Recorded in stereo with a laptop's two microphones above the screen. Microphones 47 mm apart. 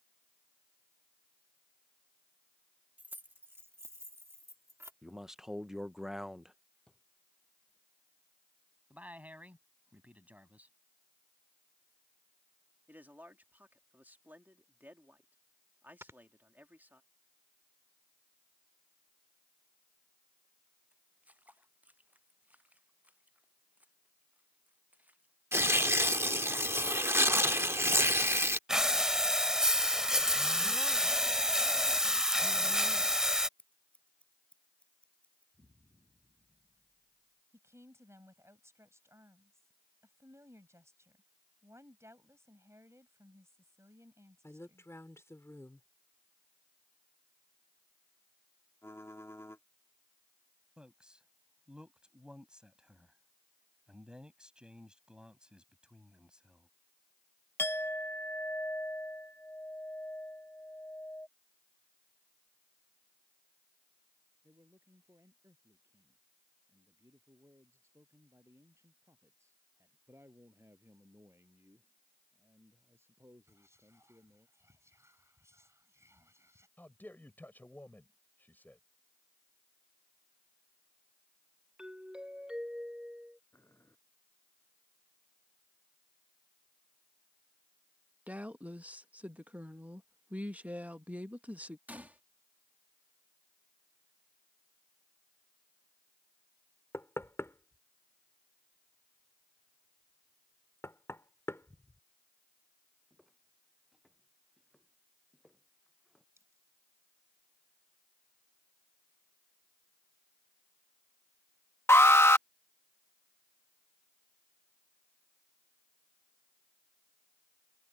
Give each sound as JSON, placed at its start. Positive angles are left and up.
{"t": 3.0, "sound": "keys jangling", "side_deg": -35}
{"t": 5.0, "sound": "a man speaking", "side_deg": -10}
{"t": 6.9, "sound": "a drawer", "side_deg": 15}
{"t": 8.9, "sound": "a man speaking", "side_deg": -35}
{"t": 12.9, "sound": "a man speaking", "side_deg": -40}
{"t": 16.0, "sound": "snoring", "side_deg": -75}
{"t": 20.9, "sound": "footsteps", "side_deg": -35}
{"t": 25.5, "sound": "tearing paper", "side_deg": -65}
{"t": 28.7, "sound": "breathing", "side_deg": -10}
{"t": 33.6, "sound": "scissors", "side_deg": 30}
{"t": 35.5, "sound": "an explosion", "side_deg": -90}
{"t": 37.5, "sound": "a woman speaking", "side_deg": -80}
{"t": 44.4, "sound": "a woman speaking", "side_deg": 75}
{"t": 48.8, "sound": "typing on a keyboard", "side_deg": 75}
{"t": 50.8, "sound": "a man speaking", "side_deg": -20}
{"t": 57.6, "sound": "a clink", "side_deg": 50}
{"t": 64.4, "sound": "a man speaking", "side_deg": -85}
{"t": 70.1, "sound": "a man speaking", "side_deg": -60}
{"t": 73.5, "sound": "whispering", "side_deg": -80}
{"t": 76.8, "sound": "a man speaking", "side_deg": 40}
{"t": 81.8, "sound": "a doorbell", "side_deg": -20}
{"t": 83.5, "sound": "boiling", "side_deg": 70}
{"t": 88.3, "sound": "a woman speaking", "side_deg": -30}
{"t": 91.9, "sound": "a gunshot", "side_deg": -35}
{"t": 96.9, "sound": "knocking", "side_deg": 75}
{"t": 103.1, "sound": "footsteps", "side_deg": 5}
{"t": 106.4, "sound": "a dropped coin", "side_deg": -75}
{"t": 111.9, "sound": "an alarm", "side_deg": 65}